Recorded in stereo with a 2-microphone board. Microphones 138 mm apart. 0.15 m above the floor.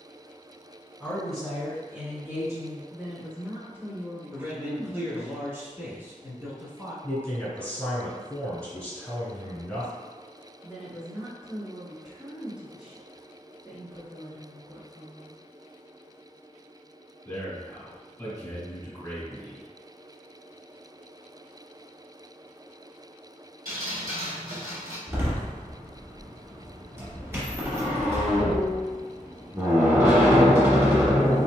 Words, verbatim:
Our desire in engaging then it was not till your The red men cleared a large space and built a fire. Looking at the silent forms was telling him nothing. Then it was not till your return to the ship that you put the letter in the portfolio. There now, again you degrade me.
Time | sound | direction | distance
1.0 | a woman speaking | 15° left (ahead or behind) | 1.8 m
2.9 | a woman speaking | 15° right (ahead or behind) | 1.5 m
4.3 | a man speaking | 20° right (ahead or behind) | 1.0 m
7.0 | a man speaking | 15° left (ahead or behind) | 1.3 m
10.6 | a woman speaking | 5° right (ahead or behind) | 1.6 m
17.2 | a man speaking | 20° left (ahead or behind) | 1.5 m
23.6 | dripping | 80° right | 1.4 m
25.1 | a door slam | 20° right (ahead or behind) | 1.6 m